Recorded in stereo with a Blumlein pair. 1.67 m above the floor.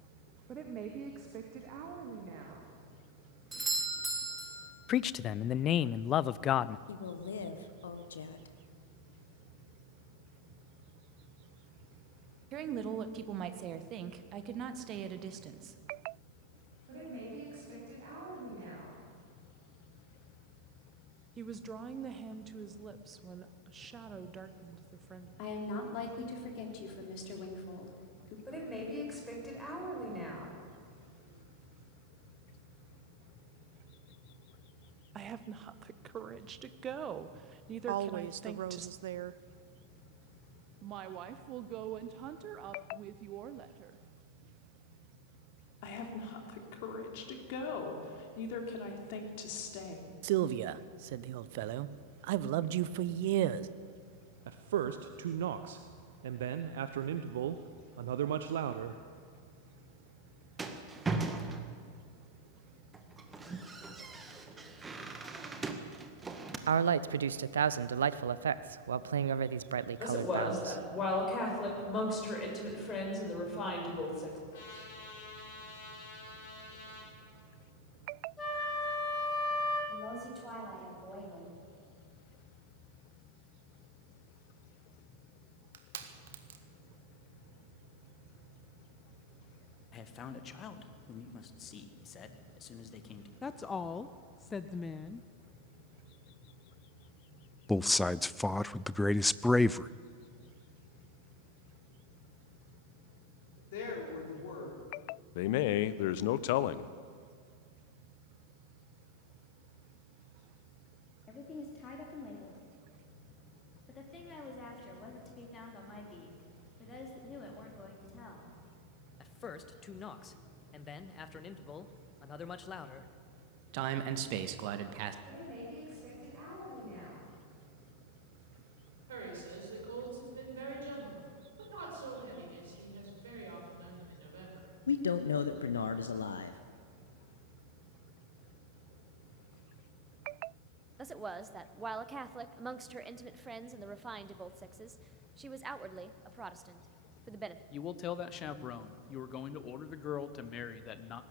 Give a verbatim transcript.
But it may be expected hourly now. Preach to them in the name and love of God. He will live, O Jed. Caring little what people might say or think, I could not stay at a distance. But it may be expected hourly now. He was drawing the hand to his lips when a shadow darkened the friend. I am not likely to forget you for Mister Wingfold. But it may be expected hourly now. I have not the courage to go. Neither Always can I think the rose is there. My wife will go and hunt her up with your letter. I have not the courage to go. Neither can I think to stay. Sylvia, said the old fellow, I've loved you for years. At first, two knocks, and then, after an interval, another much louder. Our lights produced a thousand delightful effects while playing over these brightly colored As it was, bounds. That while Catholic amongst her intimate friends and the refined to both sexes. The rosy twilight of boyhood. I have found a child whom you must see, he said, as soon as they came to me. That's all, said the man. Both sides fought with the greatest bravery. There were. They may, there's no telling. Everything is tied up and labeled. But the thing I was after wasn't to be found on my beat, for those that knew it weren't going to tell. At first, two knocks, and then, after an interval, another much louder. Time and space glided past. We don't know that Bernard is alive. Thus it was that, while a Catholic amongst her intimate friends and the refined of both sexes, she was outwardly a Protestant, for the benefit. You will tell that chaperone you are going to order the girl to marry that not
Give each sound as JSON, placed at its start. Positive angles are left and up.
{"t": 0.5, "sound": "a woman speaking", "azimuth_deg": -25, "distance_m": 1.7}
{"t": 3.5, "sound": "a doorbell", "azimuth_deg": -10, "distance_m": 4.0}
{"t": 4.9, "sound": "a man speaking", "azimuth_deg": 30, "distance_m": 0.6}
{"t": 6.9, "sound": "a woman speaking", "azimuth_deg": 65, "distance_m": 1.5}
{"t": 12.5, "sound": "a woman speaking", "azimuth_deg": -35, "distance_m": 1.6}
{"t": 16.9, "sound": "a woman speaking", "azimuth_deg": -55, "distance_m": 8.5}
{"t": 21.4, "sound": "a woman speaking", "azimuth_deg": -20, "distance_m": 1.5}
{"t": 25.4, "sound": "a woman speaking", "azimuth_deg": 40, "distance_m": 3.5}
{"t": 28.4, "sound": "a woman speaking", "azimuth_deg": 0, "distance_m": 7.0}
{"t": 35.1, "sound": "a woman speaking", "azimuth_deg": -25, "distance_m": 1.1}
{"t": 37.9, "sound": "a woman speaking", "azimuth_deg": -55, "distance_m": 0.6}
{"t": 40.8, "sound": "a woman speaking", "azimuth_deg": -35, "distance_m": 0.8}
{"t": 45.8, "sound": "a woman speaking", "azimuth_deg": 50, "distance_m": 3.5}
{"t": 50.2, "sound": "a man speaking", "azimuth_deg": -50, "distance_m": 0.9}
{"t": 54.5, "sound": "a man speaking", "azimuth_deg": -60, "distance_m": 0.8}
{"t": 60.6, "sound": "a rattle", "azimuth_deg": -10, "distance_m": 1.8}
{"t": 66.7, "sound": "a man speaking", "azimuth_deg": -70, "distance_m": 0.6}
{"t": 70.0, "sound": "a woman speaking", "azimuth_deg": 25, "distance_m": 7.0}
{"t": 74.5, "sound": "a trumpet", "azimuth_deg": 50, "distance_m": 6.0}
{"t": 78.4, "sound": "a flute", "azimuth_deg": 10, "distance_m": 8.5}
{"t": 79.9, "sound": "a woman speaking", "azimuth_deg": 0, "distance_m": 10.0}
{"t": 85.7, "sound": "crushing", "azimuth_deg": -60, "distance_m": 1.7}
{"t": 89.9, "sound": "a man speaking", "azimuth_deg": 30, "distance_m": 1.7}
{"t": 93.4, "sound": "a woman speaking", "azimuth_deg": 15, "distance_m": 0.6}
{"t": 97.7, "sound": "a man speaking", "azimuth_deg": 5, "distance_m": 0.5}
{"t": 103.7, "sound": "a woman speaking", "azimuth_deg": 50, "distance_m": 5.0}
{"t": 105.3, "sound": "a man speaking", "azimuth_deg": 50, "distance_m": 0.8}
{"t": 111.3, "sound": "a woman speaking", "azimuth_deg": 25, "distance_m": 3.0}
{"t": 113.9, "sound": "a woman speaking", "azimuth_deg": 20, "distance_m": 3.5}
{"t": 119.2, "sound": "a man speaking", "azimuth_deg": 25, "distance_m": 1.4}
{"t": 123.7, "sound": "a man speaking", "azimuth_deg": -45, "distance_m": 1.5}
{"t": 125.2, "sound": "a woman speaking", "azimuth_deg": -30, "distance_m": 9.0}
{"t": 129.1, "sound": "a woman speaking", "azimuth_deg": -65, "distance_m": 6.5}
{"t": 134.9, "sound": "a man speaking", "azimuth_deg": 70, "distance_m": 0.8}
{"t": 141.0, "sound": "a woman speaking", "azimuth_deg": -10, "distance_m": 1.2}
{"t": 147.7, "sound": "a man speaking", "azimuth_deg": 30, "distance_m": 1.1}